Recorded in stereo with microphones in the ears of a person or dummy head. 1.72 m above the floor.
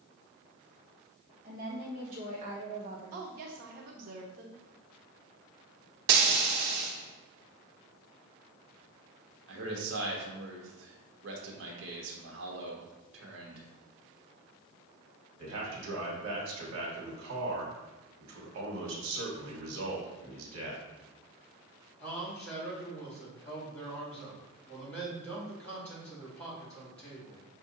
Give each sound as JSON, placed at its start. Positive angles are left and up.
{"t": 1.4, "sound": "a woman speaking", "side_deg": -45, "distance_m": 1.4}
{"t": 3.1, "sound": "a woman speaking", "side_deg": -45, "distance_m": 0.8}
{"t": 6.1, "sound": "frying", "side_deg": -55, "distance_m": 0.9}
{"t": 9.5, "sound": "a man speaking", "side_deg": -75, "distance_m": 1.0}
{"t": 15.4, "sound": "a man speaking", "side_deg": -85, "distance_m": 1.4}
{"t": 22.0, "sound": "a man speaking", "side_deg": 10, "distance_m": 1.9}